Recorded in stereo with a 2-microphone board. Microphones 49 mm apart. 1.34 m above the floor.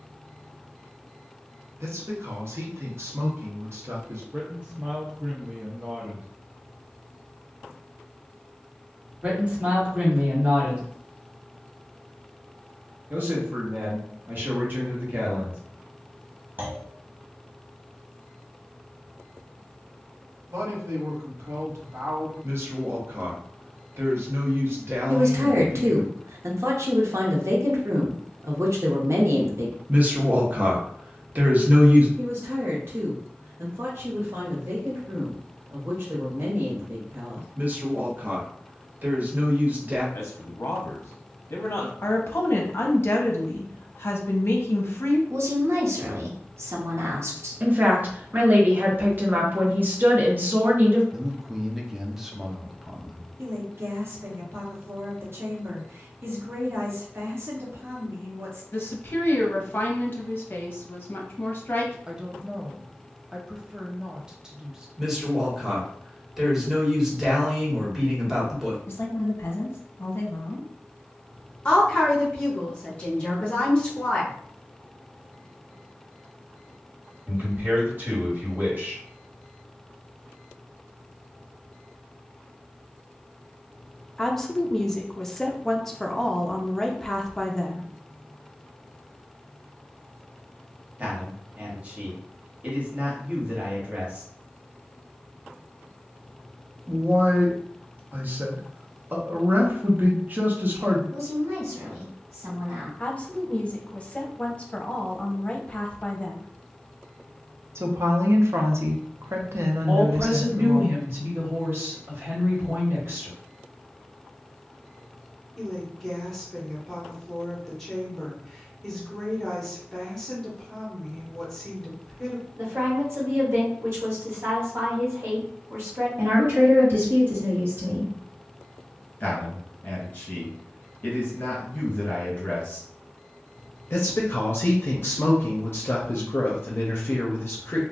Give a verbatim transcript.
That's because he thinks smoking would stop his breath. Breton smiled grimly and nodded. Breton smiled grimly and nodded. Go sit, Ferdinand. I shall return to the Catalans. But if they were compelled to bow... Mister Walcott, there is no use dallying. He was tired, too, and thought she would find a vacant room, of which there were many in the big... Mister Walcott, there is no use... He was tired, too, and thought she would find a vacant room, of which there were many in the big palace. Mister Walcott, there is no use da- As for the robbers, they were not... Our opponent undoubtedly has been making free... Was he miserly? Someone asked. In fact, my lady had picked him up when he stood in sore need of... Then the queen again smiled upon them. He lay gasping upon the floor of the chamber, his great eyes fastened upon me in what's... The superior refinement of his face was much more striking. I don't know. I prefer not to do so. Mister Walcott, there is no use dallying or beating about the bush. Just like one of the peasants, all day long. I'll carry the bugle, said Ginger, because I'm squire. And compare the two if you wish. Absolute music was set once for all on the right path by them. Madam, and she, it is not you that I address. Why, I said, a, a ref would be just as hard. Was he miserly? Someone asked. Absolute music was set once for all on the right path by them. So Polly and Phronsie crept in. All present knew him to be the horse of Henry Poindexter. He lay gasping upon the floor of the chamber, his great eyes fastened upon me in what seemed a pit. The fragments of the event which was to satisfy his hate were spread. An arbitrator of disputes is no use to me. Madam, added she, it is not you that I address. That's because he thinks smoking would stop his growth and interfere with his creep.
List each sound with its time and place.
1.8 s a man speaking: 65° right (ahead or behind), 0.9 m
4.3 s a man speaking: 30° right (ahead or behind), 0.6 m
9.2 s a man speaking: 25° right (ahead or behind), 1.6 m
13.1 s a man speaking: 45° right (ahead or behind), 0.9 m
16.6 s a clunk: 40° right (ahead or behind), 0.9 m
20.5 s a man speaking: 70° right (ahead or behind), 1.1 m
22.4 s a woman speaking: 60° right (ahead or behind), 0.9 m
25.1 s a woman speaking: 80° right, 0.8 m
29.9 s a woman speaking: 35° right (ahead or behind), 0.6 m
32.2 s a woman speaking: 75° right (ahead or behind), 0.9 m
37.5 s a woman speaking: 35° right (ahead or behind), 0.9 m
40.1 s a man speaking: 60° left (ahead or behind), 0.5 m
42.0 s a woman speaking: 55° left (ahead or behind), 0.7 m
45.3 s a woman speaking: 65° right (ahead or behind), 0.8 m
47.6 s a woman speaking: 40° right (ahead or behind), 0.9 m
51.1 s a man speaking: 10° right (ahead or behind), 0.6 m
53.4 s a woman speaking: 60° right (ahead or behind), 1.1 m
58.7 s a woman speaking: 45° left (ahead or behind), 0.7 m
62.1 s a woman speaking: 15° right (ahead or behind), 0.8 m
65.0 s a woman speaking: 5° right (ahead or behind), 1.2 m
68.9 s a woman speaking: 50° left (ahead or behind), 0.7 m
71.7 s a woman speaking: 20° left (ahead or behind), 0.7 m
77.3 s a man speaking: 40° right (ahead or behind), 1.5 m
84.2 s a woman speaking: 10° left (ahead or behind), 0.5 m
91.0 s a man speaking: 30° right (ahead or behind), 1.1 m
96.9 s a man speaking: 40° right (ahead or behind), 0.8 m
101.1 s a woman speaking: 80° right, 1.4 m
103.0 s a woman speaking: 25° left (ahead or behind), 0.7 m
107.8 s a woman speaking: 65° right (ahead or behind), 0.6 m
109.9 s a woman speaking: 60° right (ahead or behind), 1.4 m
115.6 s a woman speaking: 10° left (ahead or behind), 1.1 m
122.6 s a woman speaking: 70° right (ahead or behind), 1.1 m
126.2 s a woman speaking: 50° right (ahead or behind), 1.1 m
129.2 s a man speaking: 35° left (ahead or behind), 1.4 m
133.9 s a man speaking: 45° left (ahead or behind), 0.6 m